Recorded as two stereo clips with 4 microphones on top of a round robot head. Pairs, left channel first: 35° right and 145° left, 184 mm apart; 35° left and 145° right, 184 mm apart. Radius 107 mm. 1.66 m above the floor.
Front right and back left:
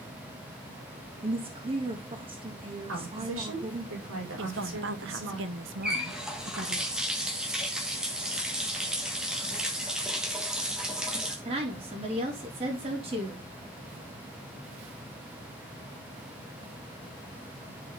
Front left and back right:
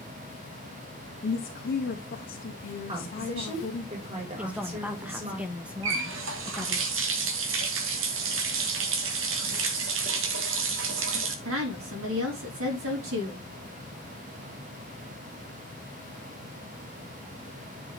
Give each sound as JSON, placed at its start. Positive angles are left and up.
{"t": 1.2, "sound": "a woman speaking", "azimuth_deg": 80, "distance_m": 1.2}
{"t": 2.9, "sound": "a woman speaking", "azimuth_deg": 155, "distance_m": 4.0}
{"t": 4.4, "sound": "a woman speaking", "azimuth_deg": 135, "distance_m": 0.9}
{"t": 5.8, "sound": "a running tap", "azimuth_deg": -130, "distance_m": 1.3}
{"t": 11.4, "sound": "a woman speaking", "azimuth_deg": -155, "distance_m": 4.0}